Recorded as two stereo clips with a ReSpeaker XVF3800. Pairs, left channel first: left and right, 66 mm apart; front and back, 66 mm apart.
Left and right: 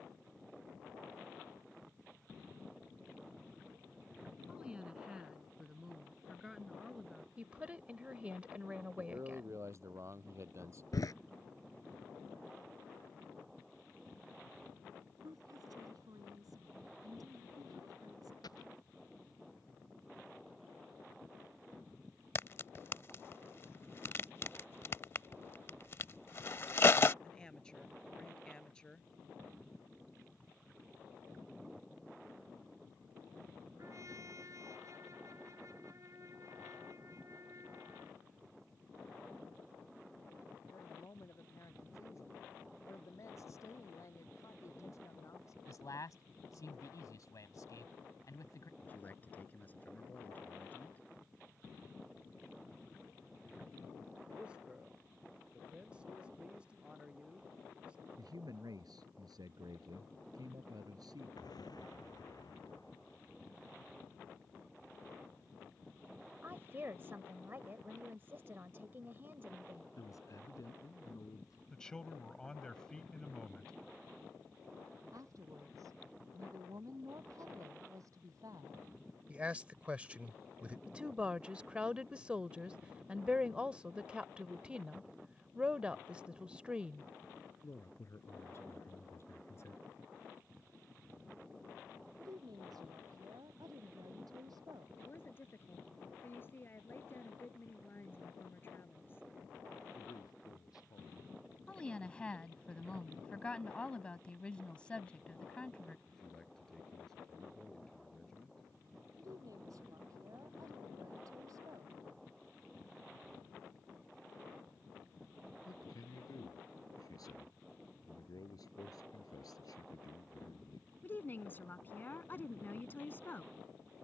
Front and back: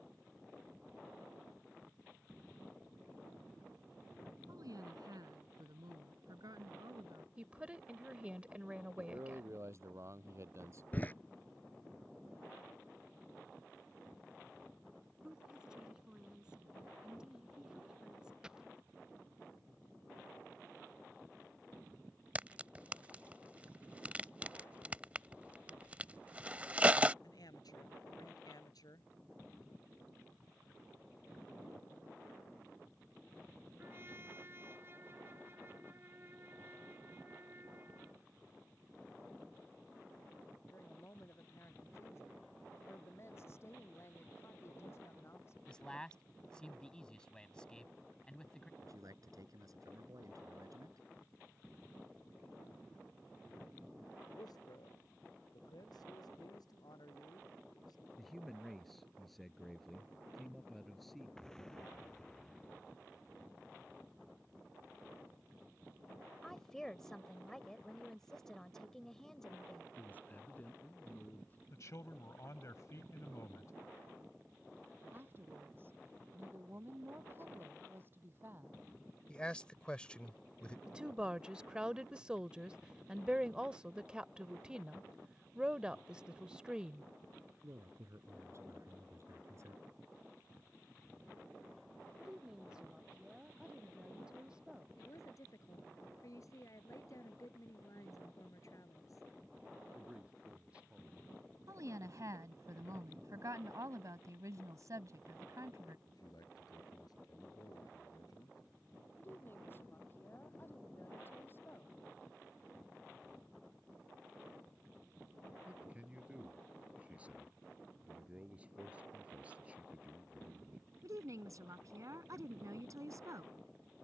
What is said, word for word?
Pollyanna had, for the moment, forgotten all about it. He put it in her hand and ran away again. He really realized the wrong he had done. Ruth hesitated for an instant. Indeed, he looked very scared. An amateur, rank amateur. This last seemed the easiest way of escape, and with the great... Would you like to take him as a drummer boy into the regiment? Whisper, the prince is pleased to honor you. The human race, he said gravely, came up out of sea. I feared something like it when you insisted on taking a hand in the game. There was evidently an old... The children were on their feet in a moment. Afterwards, neither woman nor peddler was to be found. He asked the question with it. The two barges, crowded with soldiers, and bearing also the captive Utina, rowed up this little stream. Laura put her arms around her mother's neck and said, Good evening, Mister LaPierre. I didn't know you till you spoke. It wasn't difficult, for you see I had laid down a good many lines in former travels. A brief pause followed. Pollyanna had, for the moment, forgotten all about the original subject of the controversy. Would you like to take him as a drummer boy into the regiment? Good evening, Mister LaPierre. I didn't know you till you spoke. What can you do? She said, and the girl was forced to confess that she could do very little. Good evening, Mister LaPierre. I didn't know you till you spoke.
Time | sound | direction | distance
4.5 | a woman speaking | 160° right | ?
7.4 | a woman speaking | 130° right | ?
9.0 | a man speaking | 135° right | ?
10.9 | a door slam | 65° left | ?
15.2 | a woman speaking | 100° right | ?
18.4 | a dropped coin | 100° left | ?
22.4 | a crack | 120° left | ?
27.2 | a man speaking | 15° left | ?
33.8 | a trumpet | 125° right | ?
40.7 | a woman speaking | 50° left | ?
45.7 | a man speaking | 75° left | ?
48.8 | a man speaking | 155° left | ?
54.3 | a man speaking | 15° right | ?
58.2 | a man speaking | 85° right | ?
61.4 | an explosion | 85° left | ?
66.4 | a woman speaking | 75° right | ?
69.9 | a man speaking | 60° left | ?
71.7 | a man speaking | 15° left | ?
75.1 | a woman speaking | 125° right | ?
79.3 | a man speaking | 50° right | ?
80.9 | a woman speaking | 130° right | ?
87.6 | a man speaking | 135° left | ?
92.2 | a woman speaking | 100° right | ?
95.0 | a woman speaking | 35° left | ?
100.0 | a man speaking | 105° left | ?
101.7 | a woman speaking | 160° left | ?
106.1 | a man speaking | 10° left | ?
109.2 | a woman speaking | 55° right | ?
115.7 | a man speaking | 110° left | ?
121.0 | a woman speaking | 150° left | ?